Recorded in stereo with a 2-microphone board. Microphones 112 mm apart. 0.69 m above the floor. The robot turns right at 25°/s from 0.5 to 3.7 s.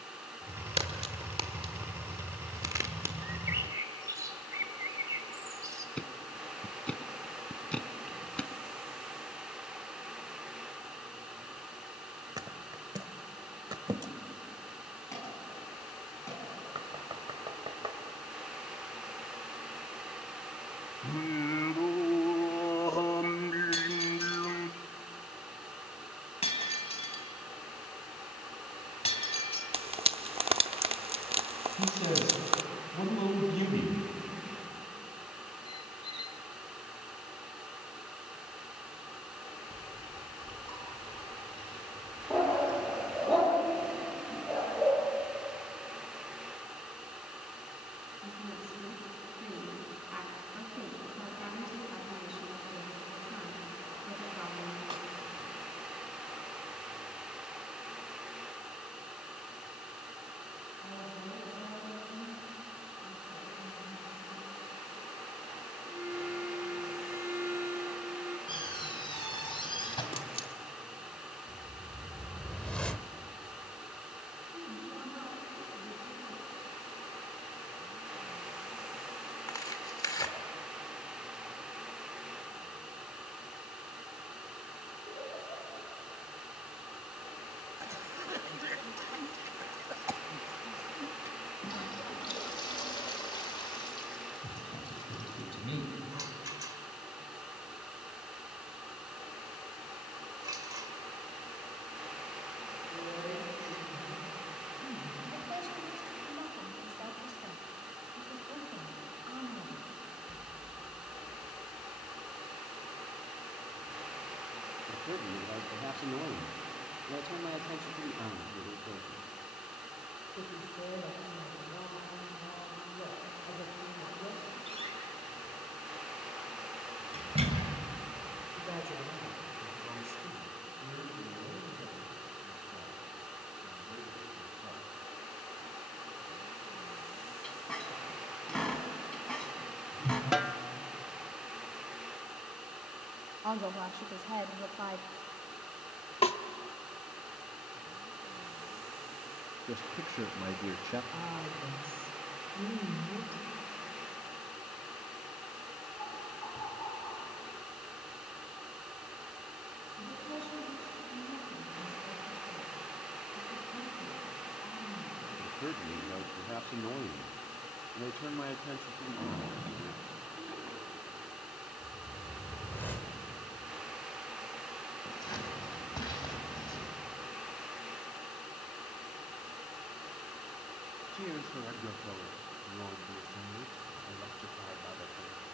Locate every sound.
0.8 s a crack: 70° right (ahead or behind), 1.6 m; by 3.1 s 25° right (ahead or behind), 1.6 m
3.2 s a bird: 20° right (ahead or behind), 1.7 m; by 5.9 s 30° right (ahead or behind), 1.7 m
6.0 s ticking: 10° left (ahead or behind), 1.2 m
12.4 s a thud: 40° right (ahead or behind), 1.2 m
15.1 s an alarm: 25° left (ahead or behind), 9.5 m
16.8 s knocking: 45° right (ahead or behind), 2.5 m
21.0 s singing: 30° left (ahead or behind), 0.7 m
23.7 s breaking glass: 70° left (ahead or behind), 3 m
29.7 s frying: 60° right (ahead or behind), 0.6 m
31.8 s a man speaking: 75° left (ahead or behind), 5 m
35.6 s a squeak: 45° left (ahead or behind), 1.5 m
39.7 s chewing: 55° left (ahead or behind), 7 m
42.3 s a dog barking: 5° left (ahead or behind), 9.5 m
48.2 s a woman speaking: 5° right (ahead or behind), 8 m
54.9 s a snare drum: 50° right (ahead or behind), 1.3 m
60.8 s a woman speaking: 75° left (ahead or behind), 7 m
65.9 s a violin: 20° right (ahead or behind), 1.7 m
68.5 s a door slam: 50° left (ahead or behind), 4 m
70.1 s a camera shutter: 55° left (ahead or behind), 1.7 m
71.5 s a whoosh: 10° left (ahead or behind), 0.9 m
74.5 s a woman speaking: 5° right (ahead or behind), 8 m
79.5 s tearing paper: 35° left (ahead or behind), 2.0 m
85.0 s a giggle: 75° left (ahead or behind), 4.5 m
87.8 s a cough: 25° right (ahead or behind), 0.7 m
91.6 s a toilet flushing: 45° left (ahead or behind), 2.5 m
94.4 s a man speaking: 60° left (ahead or behind), 4.5 m
96.1 s a rattle: 35° right (ahead or behind), 1.3 m
102.9 s a woman speaking: 15° left (ahead or behind), 7 m
105.2 s a woman speaking: 40° right (ahead or behind), 3.5 m
110.3 s an explosion: centre (ahead or behind), 5 m
114.9 s a man speaking: 40° right (ahead or behind), 1.6 m
120.3 s a woman speaking: 70° left (ahead or behind), 3 m
124.7 s a door slam: 65° right (ahead or behind), 7 m
128.6 s a man speaking: 25° right (ahead or behind), 3 m
130.8 s a man speaking: 45° right (ahead or behind), 5 m
137.4 s a squeak: 10° left (ahead or behind), 2.5 m
140.3 s a snare drum: 5° right (ahead or behind), 1.2 m
143.4 s a woman speaking: 35° right (ahead or behind), 0.7 m
146.2 s a snare drum: 65° left (ahead or behind), 1.0 m
149.7 s a man speaking: 30° right (ahead or behind), 0.9 m
151.1 s a woman speaking: 20° right (ahead or behind), 1.9 m
156.0 s laughter: 40° left (ahead or behind), 4 m
160.0 s a woman speaking: 60° left (ahead or behind), 7 m
165.4 s a man speaking: 20° left (ahead or behind), 1.0 m
169.0 s a splash: 15° right (ahead or behind), 4 m
171.8 s a whoosh: 20° left (ahead or behind), 2.5 m
175.1 s scissors: 40° left (ahead or behind), 5 m
181.1 s a man speaking: 5° right (ahead or behind), 1.3 m